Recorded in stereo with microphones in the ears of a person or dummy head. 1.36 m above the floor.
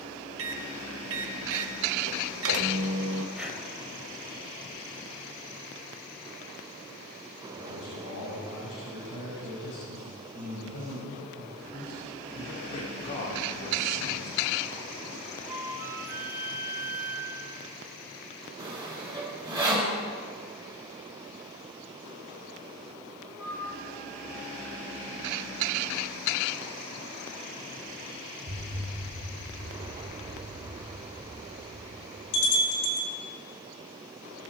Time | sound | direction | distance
0.4 | a microwave | 75° right (ahead or behind) | 1.2 m
3.4 | breathing | centre (ahead or behind) | 1.3 m
7.5 | a man speaking | 65° left (ahead or behind) | 5 m
12.7 | a man speaking | 35° left (ahead or behind) | 4 m
15.5 | a flute | 10° right (ahead or behind) | 0.7 m
18.6 | sawing | 25° right (ahead or behind) | 4 m
23.3 | a flute | 15° left (ahead or behind) | 5.5 m
28.5 | an explosion | 75° right (ahead or behind) | 5.5 m
32.3 | a bell | 65° left (ahead or behind) | 4.5 m